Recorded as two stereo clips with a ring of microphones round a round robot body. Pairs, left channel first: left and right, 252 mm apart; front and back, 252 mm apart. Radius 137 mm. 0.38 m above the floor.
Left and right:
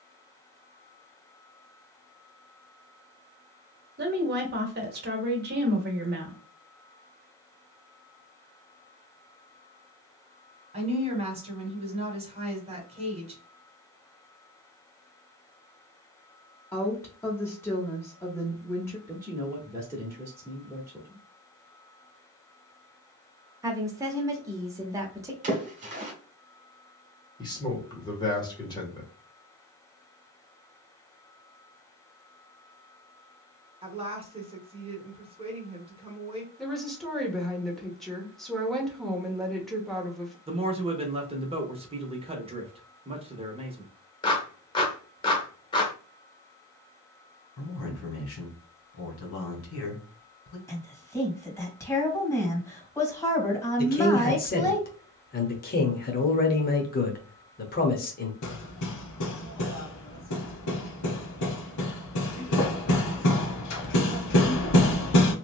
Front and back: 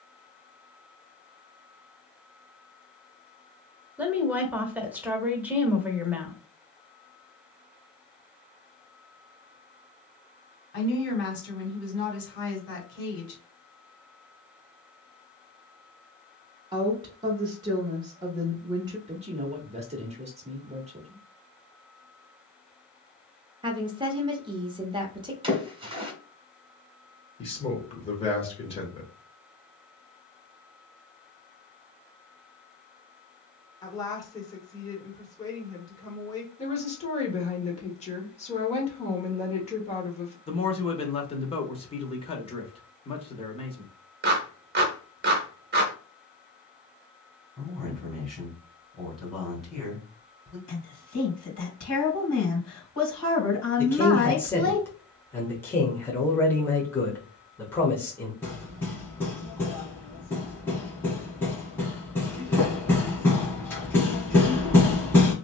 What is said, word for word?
Let me wipe off that strawberry jam over your mouth. I knew your master when he was not as high as that cage. Out of the stillness of the winter... Don't you know what vested interests mean, Lord Chiltern? Having set him at ease in that particular... He smoked with a vast contentment. At last I succeeded in persuading him to come away. There was a story behind the picture, so I went home and let it drip out of a... F- the Moors who had been left in the boat were speedily cut adrift, much to their amazement. For more information, or to volunteer... And to think that that terrible man was harbored on my plate. The king had said it, and the king had already made good the promise in...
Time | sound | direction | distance
4.0 | a woman speaking | 100° right | 1.1 m
10.7 | a woman speaking | 30° right | 1.8 m
16.7 | a woman speaking | 150° left | 0.8 m
19.1 | a man speaking | 155° right | 1.0 m
23.6 | a woman speaking | 145° right | 0.9 m
25.4 | a splash | 125° right | 1.5 m
27.4 | a man speaking | 40° left | 1.5 m
33.8 | a woman speaking | 55° right | 1.3 m
36.6 | a woman speaking | 5° left | 1.2 m
40.5 | a man speaking | 45° right | 1.1 m
44.2 | a clap | 155° left | 0.8 m
47.6 | a man speaking | 90° left | 2 m
50.7 | a woman speaking | 15° left | 2.0 m
53.8 | a man speaking | 75° left | 0.9 m
58.4 | hammering | 80° left | 1.0 m